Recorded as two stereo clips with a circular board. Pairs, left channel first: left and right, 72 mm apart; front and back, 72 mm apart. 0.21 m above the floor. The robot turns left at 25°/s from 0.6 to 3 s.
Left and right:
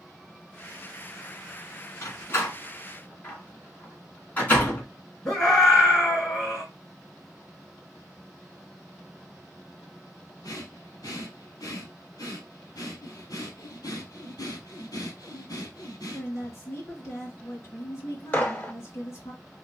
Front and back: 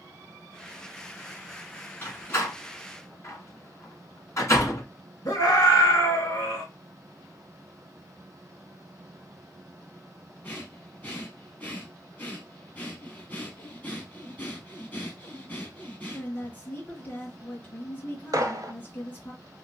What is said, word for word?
Sleep of death, what dreams may come, must give us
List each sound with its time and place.
2.0 s a door slam: 55° left, 2.0 m; by 4.8 s 30° left, 2.0 m
5.2 s a scream: 20° left, 3 m
10.4 s breathing: 65° left, 1.9 m
16.1 s a woman speaking: 55° left, 2.5 m
18.3 s a gunshot: 155° left, 1.1 m